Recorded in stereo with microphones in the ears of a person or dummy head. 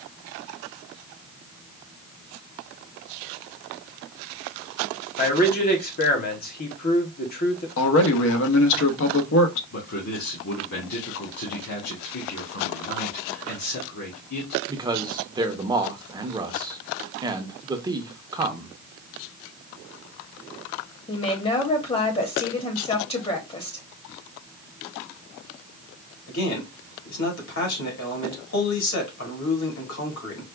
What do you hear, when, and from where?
5.2 s a man speaking: 45° left (ahead or behind), 1.0 m
7.8 s a man speaking: 65° left (ahead or behind), 0.8 m
9.7 s a man speaking: 65° left (ahead or behind), 1.3 m
14.7 s a man speaking: 15° right (ahead or behind), 0.6 m
21.1 s a woman speaking: 30° left (ahead or behind), 0.8 m
26.3 s a man speaking: 85° left, 2.0 m